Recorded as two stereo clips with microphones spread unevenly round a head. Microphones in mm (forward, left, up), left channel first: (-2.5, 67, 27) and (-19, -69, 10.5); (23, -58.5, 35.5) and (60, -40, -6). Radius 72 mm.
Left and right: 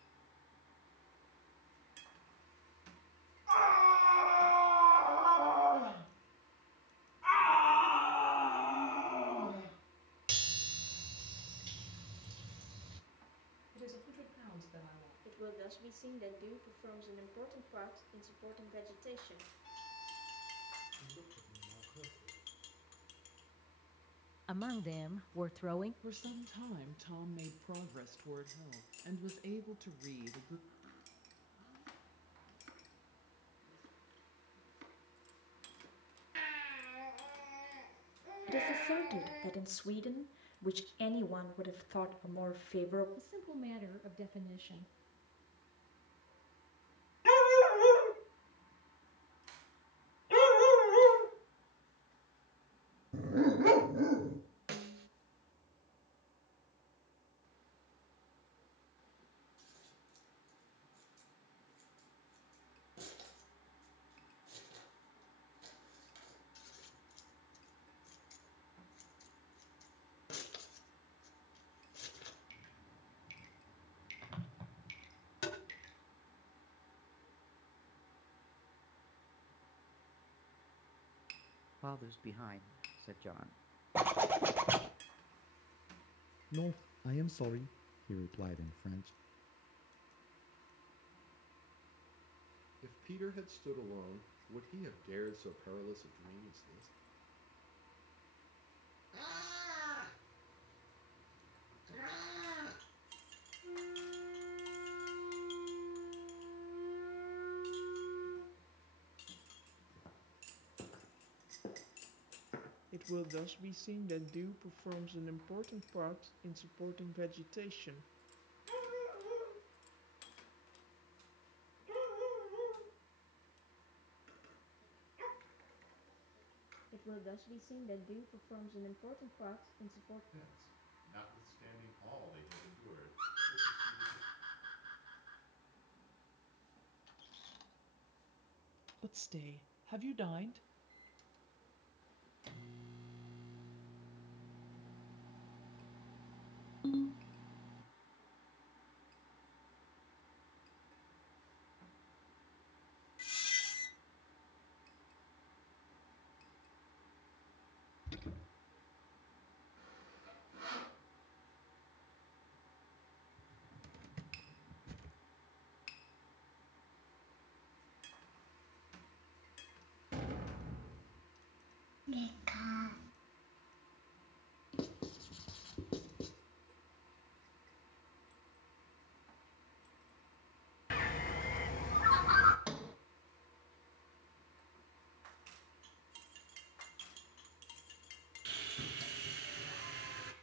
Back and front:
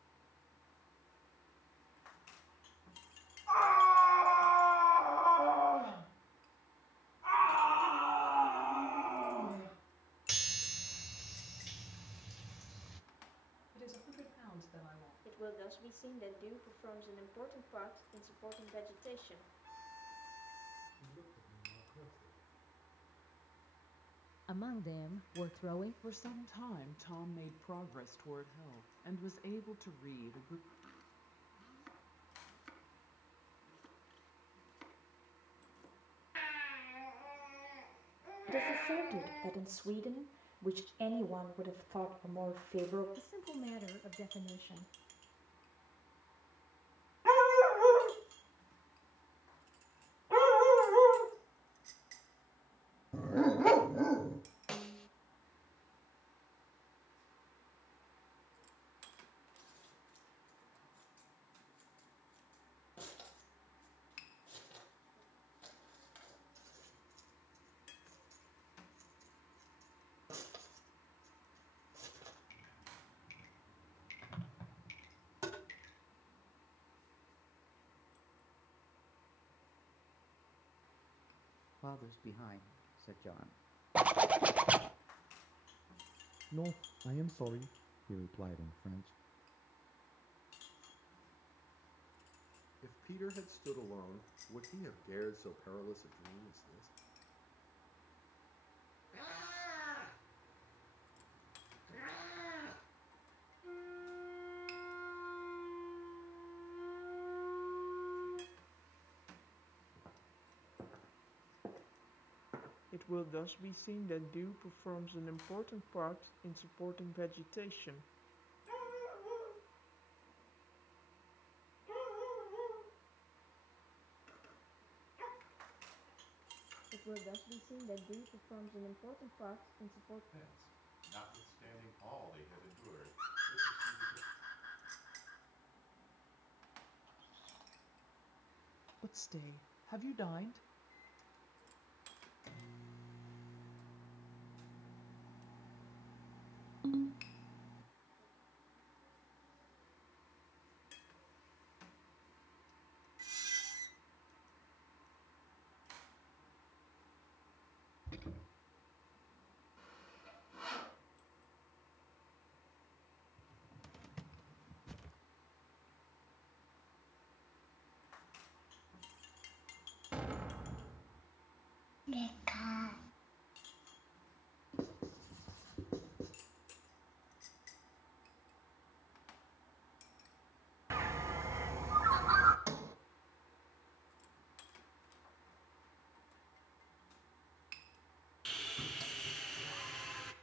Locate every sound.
3.5 s a scream: 125° right, 5 m; by 9.8 s 145° left, 7.5 m
10.3 s a chime: 145° right, 1.2 m
13.7 s a woman speaking: 125° right, 9.5 m
15.2 s a woman speaking: 120° right, 3.5 m
19.6 s a violin: 130° left, 1.5 m
21.0 s a man speaking: 175° left, 5.5 m
24.5 s a woman speaking: straight behind, 0.5 m
26.0 s a woman speaking: 115° right, 1.9 m
30.7 s chopping: 90° right, 4.5 m
36.4 s a baby crying: 130° right, 5 m
38.5 s a woman speaking: 85° left, 2.5 m
43.2 s a woman speaking: 115° right, 1.6 m
47.2 s a dog barking: 110° left, 3.5 m
53.1 s a dog barking: 105° right, 3 m
54.7 s a snare drum: 110° right, 1.0 m
59.6 s scissors: 115° right, 8 m
66.5 s scissors: 90° left, 2.5 m
72.5 s dripping: 155° right, 3.5 m
75.4 s tapping: 85° left, 3 m
81.8 s a man speaking: 175° right, 0.9 m
84.0 s a zipper: 20° right, 1.0 m
86.5 s a man speaking: 115° left, 0.6 m
92.8 s a man speaking: 125° right, 1.6 m
99.1 s a cat meowing: 160° right, 3 m
103.6 s a flute: 120° right, 3 m
110.0 s footsteps: 140° left, 3.5 m; by 112.8 s 105° left, 3 m
112.9 s a woman speaking: 90° right, 1.0 m
118.7 s a dog barking: 125° right, 10 m
124.3 s typing on a keyboard: 105° right, 8 m
126.9 s a woman speaking: 120° left, 1.5 m
130.3 s a man speaking: 110° right, 8 m
133.2 s a scream: 150° right, 5 m
137.1 s a squeak: 95° left, 2.0 m
139.0 s a woman speaking: 135° right, 1.2 m
140.9 s a microwave: 155° right, 1.4 m
146.8 s a ringtone: 20° left, 1.1 m
153.2 s a squeak: 90° left, 0.6 m
158.1 s an alarm: 130° left, 6 m
159.8 s sawing: 90° right, 7 m
163.4 s a cupboard door: 110° right, 0.8 m
170.1 s an explosion: 60° right, 2 m
172.1 s a child speaking: 100° right, 1.4 m
174.7 s writing: 135° left, 1.6 m
180.9 s a bird: 45° left, 1.3 m
182.7 s a sliding door: 15° right, 1.3 m
188.4 s sawing: 105° right, 2.5 m